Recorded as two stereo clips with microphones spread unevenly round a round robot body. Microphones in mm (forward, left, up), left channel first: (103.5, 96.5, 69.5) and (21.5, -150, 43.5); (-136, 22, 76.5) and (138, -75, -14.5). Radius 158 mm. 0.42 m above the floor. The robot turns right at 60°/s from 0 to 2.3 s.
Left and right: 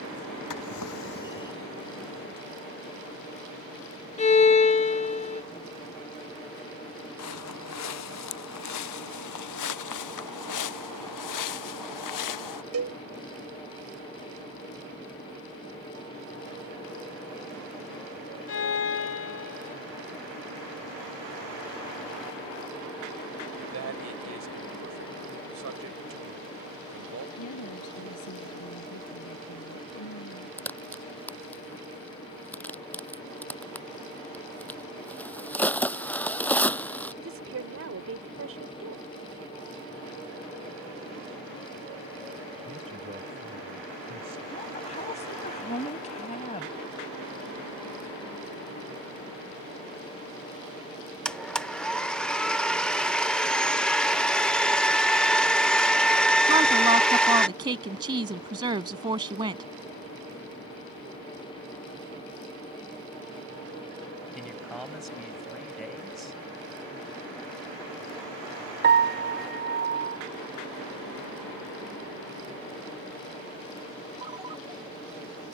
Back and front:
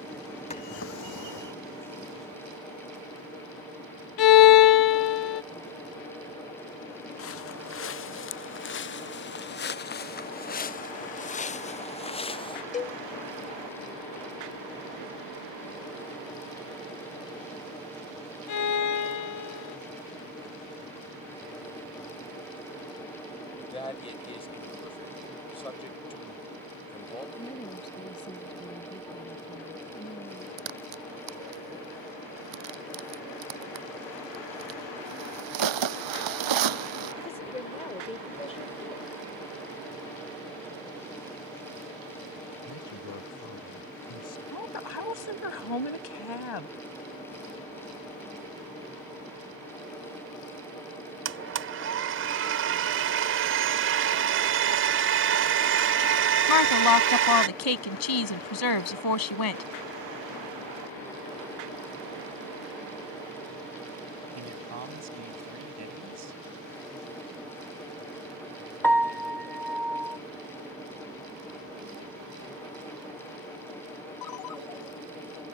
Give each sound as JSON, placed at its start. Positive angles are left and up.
{"t": 0.5, "sound": "a drawer", "azimuth_deg": 90}
{"t": 4.2, "sound": "a violin", "azimuth_deg": 140}
{"t": 7.2, "sound": "footsteps", "azimuth_deg": 115}
{"t": 12.7, "sound": "a cowbell", "azimuth_deg": -130}
{"t": 18.5, "sound": "a violin", "azimuth_deg": 120}
{"t": 23.6, "sound": "a man speaking", "azimuth_deg": -120}
{"t": 27.4, "sound": "a woman speaking", "azimuth_deg": 85}
{"t": 30.6, "sound": "a crack", "azimuth_deg": -10}
{"t": 37.2, "sound": "a woman speaking", "azimuth_deg": -120}
{"t": 42.6, "sound": "a woman speaking", "azimuth_deg": -170}
{"t": 44.5, "sound": "a woman speaking", "azimuth_deg": 140}
{"t": 51.2, "sound": "a blender", "azimuth_deg": -20}
{"t": 56.5, "sound": "a woman speaking", "azimuth_deg": 175}
{"t": 64.3, "sound": "a man speaking", "azimuth_deg": -20}
{"t": 68.8, "sound": "a piano", "azimuth_deg": -100}
{"t": 74.2, "sound": "a ringtone", "azimuth_deg": 175}